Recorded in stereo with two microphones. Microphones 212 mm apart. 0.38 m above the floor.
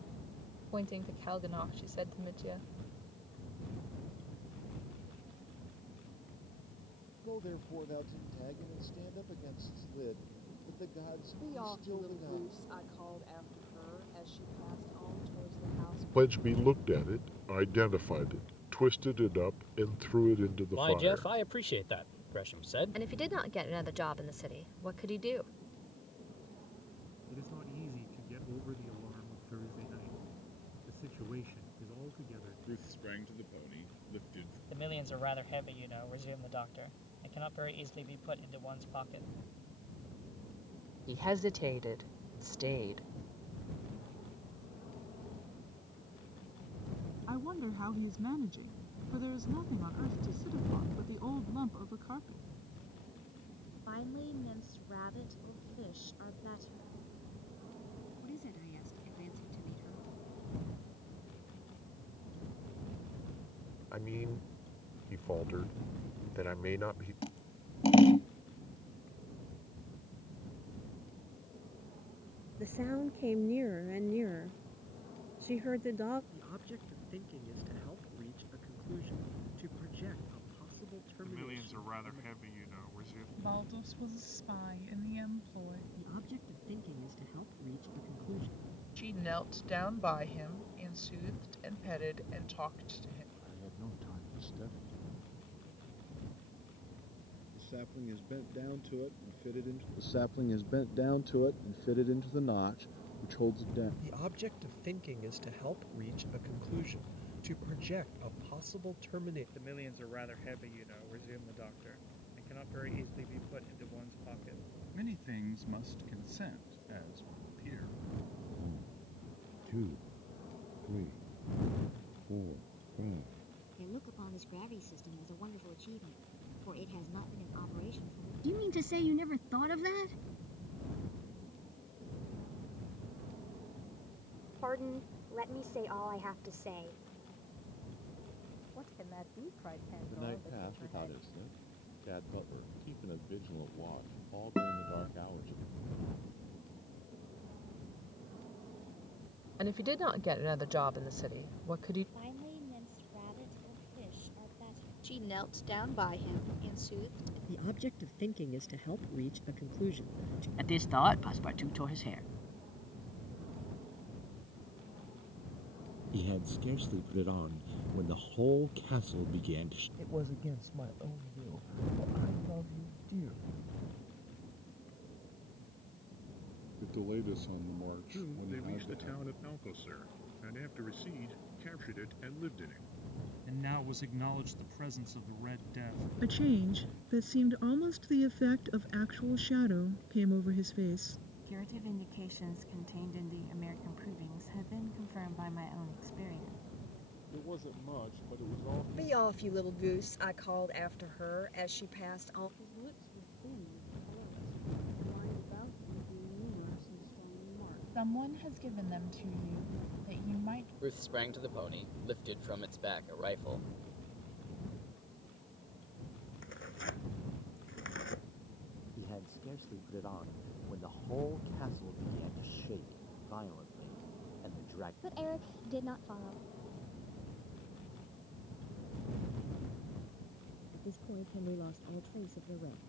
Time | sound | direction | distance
0.7 | a woman speaking | 25° right (ahead or behind) | ?
7.2 | a man speaking | 40° left (ahead or behind) | ?
11.4 | a woman speaking | 5° right (ahead or behind) | ?
16.1 | a man speaking | 10° right (ahead or behind) | ?
20.8 | a man speaking | 25° left (ahead or behind) | ?
22.9 | a woman speaking | centre (ahead or behind) | ?
27.3 | a man speaking | 10° right (ahead or behind) | ?
32.7 | a man speaking | 80° left | ?
34.7 | a man speaking | 30° left (ahead or behind) | ?
41.1 | a woman speaking | 20° right (ahead or behind) | ?
47.3 | a woman speaking | 20° right (ahead or behind) | ?
53.9 | a woman speaking | 75° left (ahead or behind) | ?
58.2 | a woman speaking | 55° left (ahead or behind) | ?
63.9 | a man speaking | 10° left (ahead or behind) | ?
67.2 | scissors | 25° left (ahead or behind) | ?
72.6 | a woman speaking | 10° right (ahead or behind) | ?
76.3 | a man speaking | 10° right (ahead or behind) | ?
81.2 | a man speaking | centre (ahead or behind) | ?
83.4 | a woman speaking | 65° right (ahead or behind) | ?
86.0 | a man speaking | 70° right (ahead or behind) | ?
89.0 | a woman speaking | 5° left (ahead or behind) | ?
93.3 | a man speaking | 5° right (ahead or behind) | ?
97.5 | a man speaking | 40° right (ahead or behind) | ?
100.0 | a man speaking | 50° left (ahead or behind) | ?
104.0 | a man speaking | 45° right (ahead or behind) | ?
109.5 | a man speaking | 10° left (ahead or behind) | ?
114.9 | a man speaking | 55° right (ahead or behind) | ?
118.6 | a man speaking | 65° right (ahead or behind) | ?
123.8 | a woman speaking | 30° left (ahead or behind) | ?
128.4 | a woman speaking | 60° right (ahead or behind) | ?
134.6 | a woman speaking | 15° right (ahead or behind) | ?
138.8 | a woman speaking | 15° left (ahead or behind) | ?
140.1 | a man speaking | 45° left (ahead or behind) | ?
144.6 | a guitar | 5° right (ahead or behind) | ?
149.6 | a woman speaking | 20° right (ahead or behind) | ?
152.2 | a woman speaking | 35° right (ahead or behind) | ?
155.0 | a woman speaking | 25° left (ahead or behind) | ?
157.5 | a man speaking | 35° left (ahead or behind) | ?
160.6 | a man speaking | 5° left (ahead or behind) | ?
166.1 | a man speaking | 80° right | ?
170.0 | a man speaking | 15° right (ahead or behind) | ?
176.8 | a man speaking | 50° right (ahead or behind) | ?
178.1 | a man speaking | 5° left (ahead or behind) | ?
183.5 | a man speaking | 55° right (ahead or behind) | ?
186.2 | a woman speaking | 75° right (ahead or behind) | ?
191.5 | a woman speaking | 10° right (ahead or behind) | ?
197.3 | a man speaking | 35° left (ahead or behind) | ?
199.0 | a woman speaking | 50° left (ahead or behind) | ?
202.6 | a woman speaking | 40° left (ahead or behind) | ?
207.9 | a woman speaking | 45° right (ahead or behind) | ?
210.8 | a man speaking | 25° right (ahead or behind) | ?
216.4 | tearing paper | 65° left (ahead or behind) | ?
219.0 | a man speaking | 10° left (ahead or behind) | ?
225.0 | a woman speaking | centre (ahead or behind) | ?
230.7 | a woman speaking | 70° left (ahead or behind) | ?